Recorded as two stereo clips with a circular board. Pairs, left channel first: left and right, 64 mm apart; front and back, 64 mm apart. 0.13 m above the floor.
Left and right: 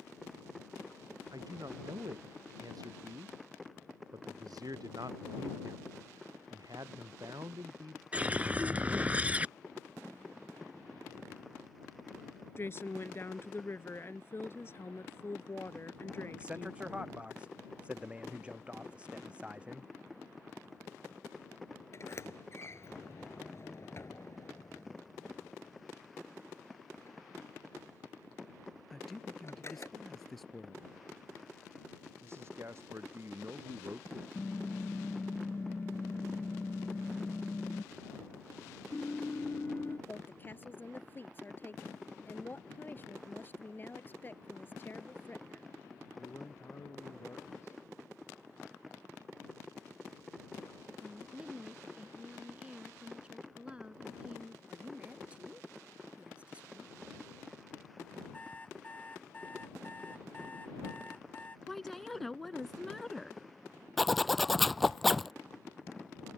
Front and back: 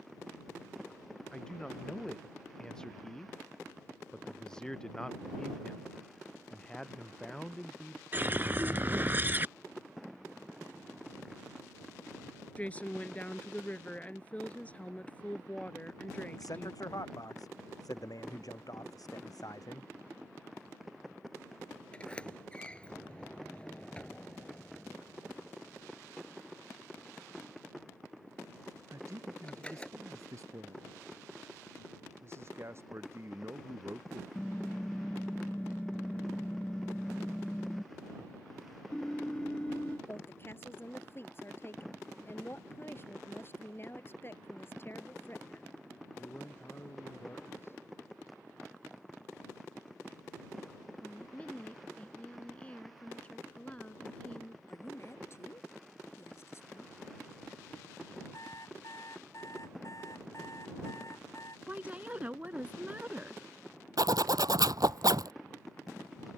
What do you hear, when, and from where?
1.3 s a man speaking: 80° right
8.1 s a whoosh: 145° right
12.6 s a woman speaking: 60° left
16.3 s a man speaking: 15° right
21.9 s a sliding door: 65° left
28.9 s a man speaking: 175° left
32.2 s a man speaking: 135° right
34.4 s typing on a keyboard: 55° left
40.1 s a woman speaking: 40° left
46.2 s a man speaking: 50° left
51.0 s a woman speaking: 40° right
54.7 s a woman speaking: 25° right
58.3 s an alarm clock: 25° left
61.7 s a woman speaking: 175° left
64.0 s a zipper: straight behind